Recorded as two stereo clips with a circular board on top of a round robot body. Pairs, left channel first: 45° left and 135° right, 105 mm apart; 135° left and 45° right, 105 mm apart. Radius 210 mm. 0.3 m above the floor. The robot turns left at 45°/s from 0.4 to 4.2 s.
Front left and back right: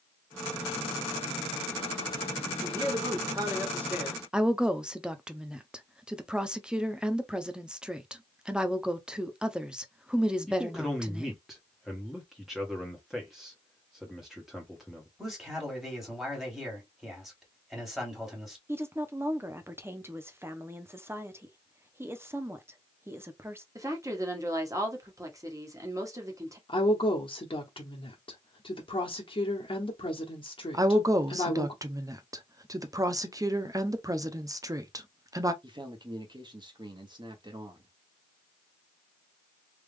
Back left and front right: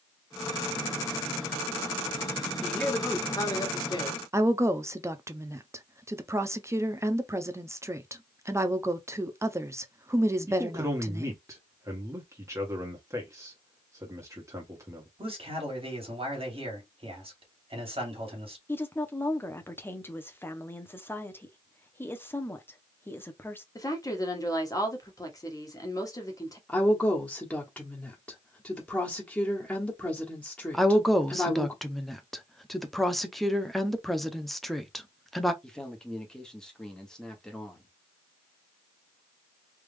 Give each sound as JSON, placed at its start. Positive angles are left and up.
{"t": 2.6, "sound": "a man speaking", "azimuth_deg": -145, "distance_m": 1.9}
{"t": 4.3, "sound": "a woman speaking", "azimuth_deg": -65, "distance_m": 0.9}
{"t": 10.5, "sound": "a man speaking", "azimuth_deg": -50, "distance_m": 1.6}
{"t": 15.2, "sound": "a man speaking", "azimuth_deg": -50, "distance_m": 2.0}
{"t": 18.7, "sound": "a woman speaking", "azimuth_deg": 180, "distance_m": 1.0}
{"t": 23.8, "sound": "a woman speaking", "azimuth_deg": 175, "distance_m": 1.7}
{"t": 26.7, "sound": "a woman speaking", "azimuth_deg": 60, "distance_m": 1.4}
{"t": 30.7, "sound": "a woman speaking", "azimuth_deg": -140, "distance_m": 1.0}
{"t": 35.6, "sound": "a man speaking", "azimuth_deg": -145, "distance_m": 1.7}